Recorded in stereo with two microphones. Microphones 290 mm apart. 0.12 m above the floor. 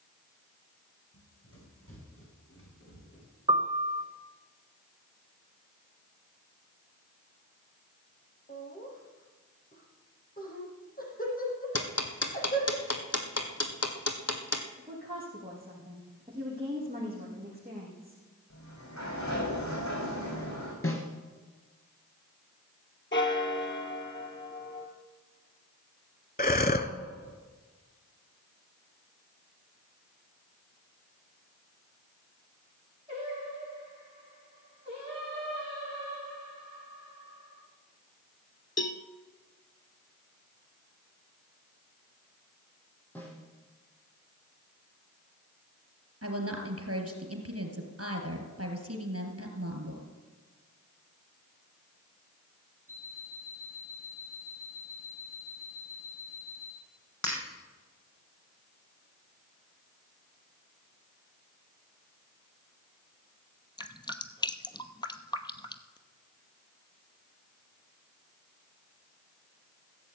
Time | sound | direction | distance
1.1 | running footsteps | 50° left (ahead or behind) | 8 m
3.5 | a piano | 20° right (ahead or behind) | 0.9 m
8.5 | laughter | 30° left (ahead or behind) | 6 m
11.8 | ticking | 60° left (ahead or behind) | 1.5 m
14.8 | a woman speaking | 20° right (ahead or behind) | 5.5 m
18.5 | a sliding door | 70° left (ahead or behind) | 6 m
20.8 | a snare drum | 50° left (ahead or behind) | 2 m
23.1 | a bell | 40° left (ahead or behind) | 1.6 m
26.4 | breathing | 30° left (ahead or behind) | 0.8 m
33.1 | singing | 20° right (ahead or behind) | 6 m
38.8 | a cowbell | 55° left (ahead or behind) | 0.8 m
43.1 | a snare drum | 5° left (ahead or behind) | 4.5 m
46.2 | a woman speaking | 55° right (ahead or behind) | 2.5 m
52.9 | an alarm clock | 25° right (ahead or behind) | 4 m
57.2 | breaking glass | 70° left (ahead or behind) | 3 m
63.8 | dripping | 15° left (ahead or behind) | 0.7 m